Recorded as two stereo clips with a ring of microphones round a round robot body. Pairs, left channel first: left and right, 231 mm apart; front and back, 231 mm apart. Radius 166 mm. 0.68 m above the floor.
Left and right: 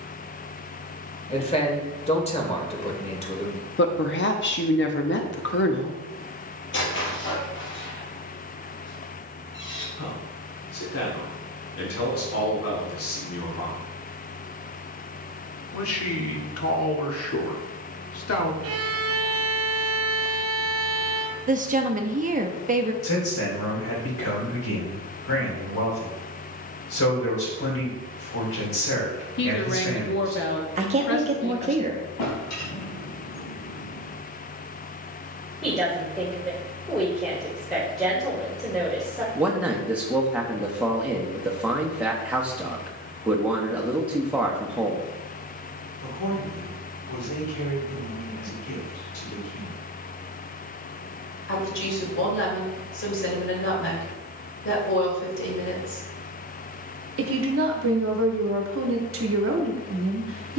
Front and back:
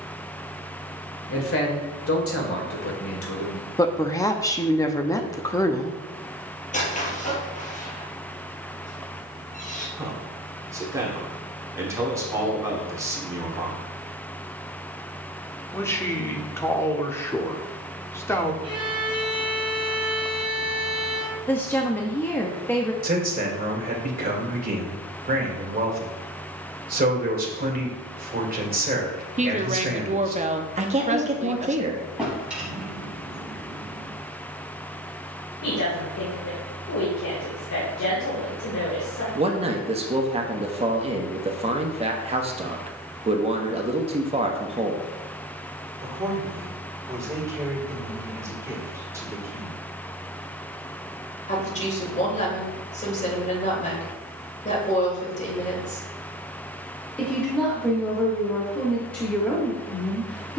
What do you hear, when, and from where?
1.3 s a man speaking: 25° left, 2.5 m
3.8 s a woman speaking: 75° left, 0.8 m
6.7 s a squeak: 55° left, 2.5 m
10.0 s a man speaking: 105° left, 2 m
15.7 s a man speaking: 80° left, 1.4 m
18.6 s a violin: 110° right, 0.8 m
21.5 s a woman speaking: 75° right, 0.7 m
23.0 s a man speaking: 130° left, 2.5 m
29.4 s a woman speaking: 125° left, 0.9 m
30.8 s a woman speaking: 135° right, 0.8 m
32.2 s a drawer: 95° left, 4 m
35.6 s a woman speaking: straight ahead, 2.5 m
39.4 s a man speaking: 165° right, 0.9 m
46.0 s a man speaking: 105° left, 3 m
51.5 s a woman speaking: 60° left, 3 m
57.2 s a woman speaking: 85° right, 1.0 m